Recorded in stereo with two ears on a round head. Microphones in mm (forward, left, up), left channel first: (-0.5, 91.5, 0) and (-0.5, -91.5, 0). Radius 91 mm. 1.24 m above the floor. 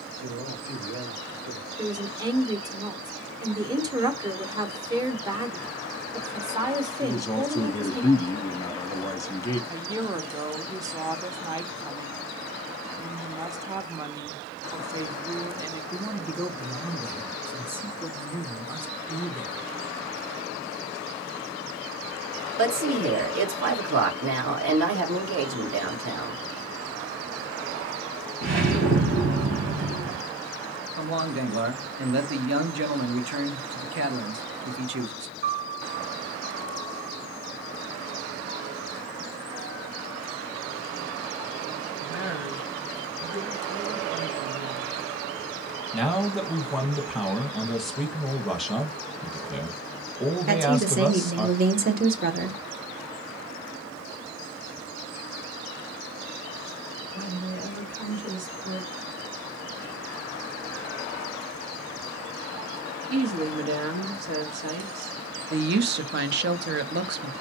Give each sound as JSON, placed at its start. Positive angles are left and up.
{"t": 0.2, "sound": "a man speaking", "side_deg": -80, "distance_m": 3.5}
{"t": 1.8, "sound": "a woman speaking", "side_deg": -20, "distance_m": 0.9}
{"t": 7.0, "sound": "a man speaking", "side_deg": 20, "distance_m": 0.8}
{"t": 9.7, "sound": "a woman speaking", "side_deg": -20, "distance_m": 0.6}
{"t": 15.9, "sound": "a man speaking", "side_deg": -10, "distance_m": 0.6}
{"t": 22.6, "sound": "a woman speaking", "side_deg": -75, "distance_m": 1.6}
{"t": 28.4, "sound": "a whoosh", "side_deg": -70, "distance_m": 4.0}
{"t": 31.0, "sound": "a man speaking", "side_deg": -65, "distance_m": 0.7}
{"t": 35.4, "sound": "a piano", "side_deg": -55, "distance_m": 2.5}
{"t": 42.0, "sound": "a woman speaking", "side_deg": -70, "distance_m": 3.5}
{"t": 45.9, "sound": "a man speaking", "side_deg": 0, "distance_m": 1.0}
{"t": 50.5, "sound": "a woman speaking", "side_deg": -50, "distance_m": 0.9}
{"t": 57.1, "sound": "a woman speaking", "side_deg": -65, "distance_m": 1.8}
{"t": 63.1, "sound": "a woman speaking", "side_deg": -85, "distance_m": 1.0}
{"t": 65.5, "sound": "a woman speaking", "side_deg": -60, "distance_m": 0.7}